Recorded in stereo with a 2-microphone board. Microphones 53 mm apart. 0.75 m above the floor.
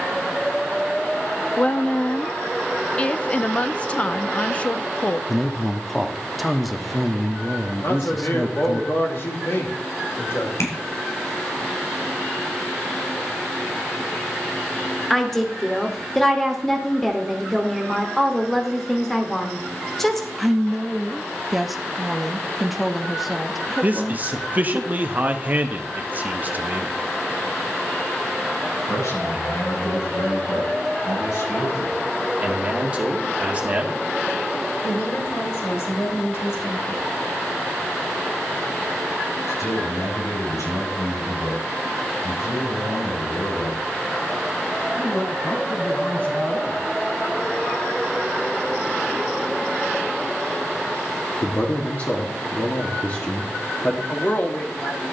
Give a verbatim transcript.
Well, Nan, if in a month's time I'm short of pork. An apron on the pot, tongues of flaming oil, and greasy smoke. Beauregard as you be. I did feel that I'd ask nothing better than to go in and buy all the lovely things I wanted. Just, I know, gasped Molly, controlling herself. This is sufficiently high-handed, it seems to me. Personally, I know it very well. And Nan, too? asked Ned. The little Todd's face lit into his pocket. Still, the navigator is not going to be there. And clear along the railroad. You weren't comfortable with this about it. The brother himself, well, Christian, had a whirlwind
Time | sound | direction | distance
1.6 | a woman speaking | 25° left (ahead or behind) | 0.7 m
5.3 | a man speaking | centre (ahead or behind) | 1.2 m
7.8 | a man speaking | 55° left (ahead or behind) | 2.5 m
10.6 | tapping | 70° left (ahead or behind) | 4.5 m
15.1 | a woman speaking | 5° left (ahead or behind) | 2 m
20.4 | a woman speaking | 5° right (ahead or behind) | 1.0 m
23.8 | a man speaking | 35° right (ahead or behind) | 1.0 m
28.8 | a man speaking | 80° left | 6.5 m
32.4 | a man speaking | 25° right (ahead or behind) | 2.0 m
34.8 | a woman speaking | 55° left (ahead or behind) | 4 m
39.5 | a man speaking | 80° left | 6 m
45.0 | a man speaking | 35° left (ahead or behind) | 4.5 m
51.4 | a man speaking | 40° left (ahead or behind) | 1.7 m
54.1 | a woman speaking | 35° left (ahead or behind) | 1.3 m